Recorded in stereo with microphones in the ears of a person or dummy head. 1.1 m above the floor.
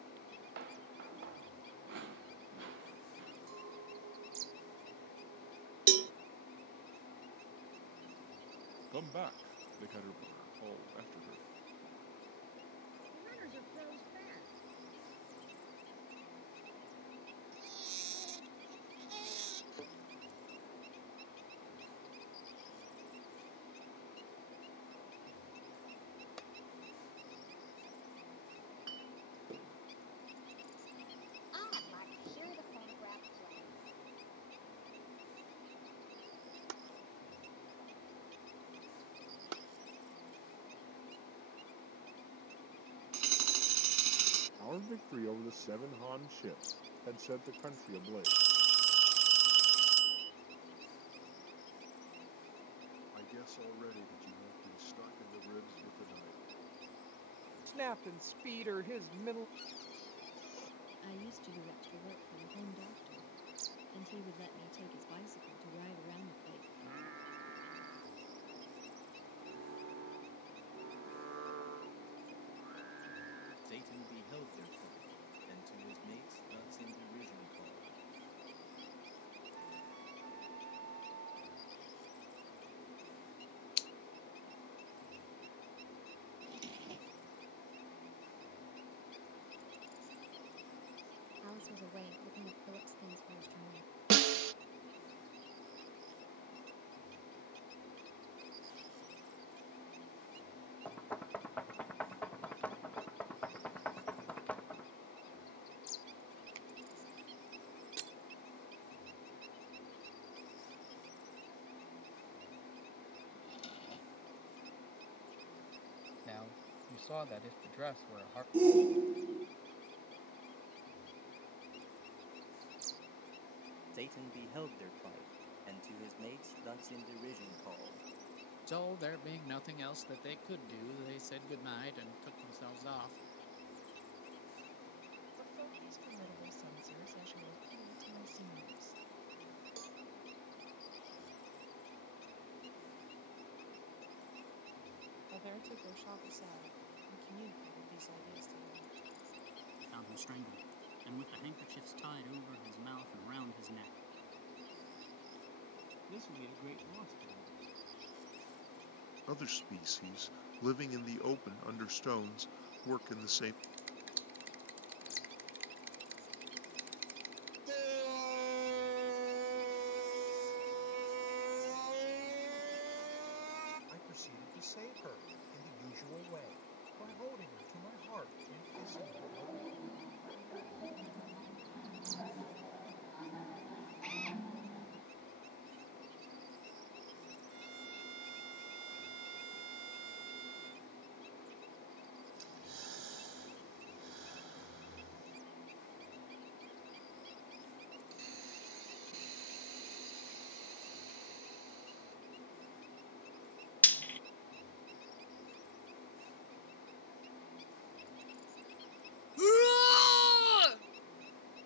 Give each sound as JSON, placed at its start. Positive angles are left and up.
{"t": 0.2, "sound": "footsteps", "side_deg": -55}
{"t": 3.5, "sound": "a clink", "side_deg": -75}
{"t": 5.9, "sound": "a cowbell", "side_deg": -45}
{"t": 8.9, "sound": "a man speaking", "side_deg": -55}
{"t": 13.1, "sound": "a woman speaking", "side_deg": -55}
{"t": 17.5, "sound": "a baby crying", "side_deg": -35}
{"t": 19.7, "sound": "a thud", "side_deg": 25}
{"t": 26.4, "sound": "chopping", "side_deg": 0}
{"t": 28.6, "sound": "a clink", "side_deg": -30}
{"t": 31.5, "sound": "a woman speaking", "side_deg": 25}
{"t": 36.7, "sound": "chopping", "side_deg": -70}
{"t": 43.1, "sound": "hammering", "side_deg": -40}
{"t": 44.6, "sound": "a man speaking", "side_deg": -20}
{"t": 48.2, "sound": "a phone ringing", "side_deg": -35}
{"t": 53.1, "sound": "a man speaking", "side_deg": 70}
{"t": 57.7, "sound": "a woman speaking", "side_deg": -15}
{"t": 59.6, "sound": "a cupboard door", "side_deg": 35}
{"t": 61.0, "sound": "a woman speaking", "side_deg": 30}
{"t": 66.7, "sound": "singing", "side_deg": -80}
{"t": 73.7, "sound": "a man speaking", "side_deg": 60}
{"t": 79.5, "sound": "a flute", "side_deg": -80}
{"t": 83.8, "sound": "scissors", "side_deg": 60}
{"t": 86.4, "sound": "a drawer", "side_deg": -25}
{"t": 91.4, "sound": "a woman speaking", "side_deg": -10}
{"t": 94.1, "sound": "a snare drum", "side_deg": -70}
{"t": 100.8, "sound": "knocking", "side_deg": 5}
{"t": 106.5, "sound": "a finger snap", "side_deg": -85}
{"t": 108.0, "sound": "crushing", "side_deg": -75}
{"t": 113.4, "sound": "a drawer", "side_deg": 35}
{"t": 116.2, "sound": "a man speaking", "side_deg": 10}
{"t": 118.5, "sound": "a shout", "side_deg": -10}
{"t": 123.9, "sound": "a man speaking", "side_deg": -15}
{"t": 128.7, "sound": "a man speaking", "side_deg": 55}
{"t": 135.4, "sound": "a woman speaking", "side_deg": -80}
{"t": 139.8, "sound": "a cowbell", "side_deg": -85}
{"t": 145.3, "sound": "a woman speaking", "side_deg": -30}
{"t": 149.8, "sound": "a man speaking", "side_deg": -80}
{"t": 156.1, "sound": "a man speaking", "side_deg": -35}
{"t": 159.3, "sound": "a man speaking", "side_deg": 80}
{"t": 163.6, "sound": "a finger snap", "side_deg": -10}
{"t": 167.7, "sound": "a shout", "side_deg": -65}
{"t": 173.9, "sound": "a man speaking", "side_deg": 15}
{"t": 178.7, "sound": "laughter", "side_deg": 10}
{"t": 184.0, "sound": "a drill", "side_deg": 5}
{"t": 187.5, "sound": "a violin", "side_deg": -85}
{"t": 192.3, "sound": "breathing", "side_deg": -90}
{"t": 198.1, "sound": "a hiss", "side_deg": -80}
{"t": 203.8, "sound": "frying", "side_deg": 10}
{"t": 209.4, "sound": "a shout", "side_deg": 65}